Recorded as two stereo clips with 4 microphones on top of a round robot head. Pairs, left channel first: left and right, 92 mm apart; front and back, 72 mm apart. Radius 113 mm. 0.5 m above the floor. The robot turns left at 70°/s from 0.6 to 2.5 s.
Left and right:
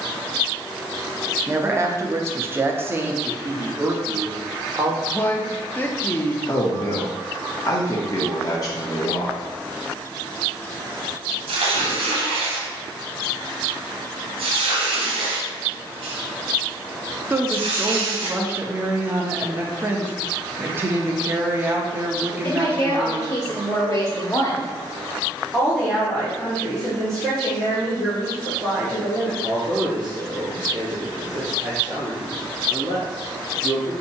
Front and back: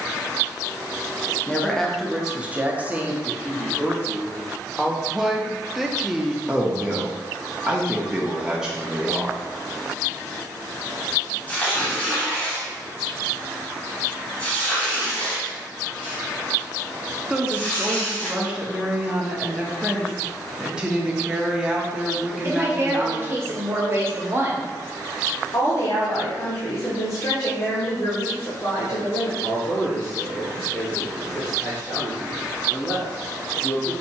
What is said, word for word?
Never afterwards was Jack saying if he revert to you, I'll play Vicky. Oh no, I think they will actually go off. So the soldiers rushed at Mariana and the prince continued to carry out their wicked It might bear out the case in more ways than one. All the Allied countries have been stretching their meager food supply to the limit. Although it is so, as it is this past summer, unless you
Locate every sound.
1.5 s a woman speaking: 55° right, 0.8 m; by 3.1 s 130° right, 0.8 m
3.2 s a man speaking: 95° right, 1.1 m
5.1 s a woman speaking: 100° left, 0.7 m
6.5 s a man speaking: 105° left, 0.9 m
11.5 s tearing paper: 75° right, 0.7 m
17.3 s a woman speaking: 115° right, 0.7 m
22.4 s a woman speaking: 140° left, 1.4 m
25.5 s a woman speaking: 10° left, 1.6 m
29.4 s a man speaking: 45° left, 1.9 m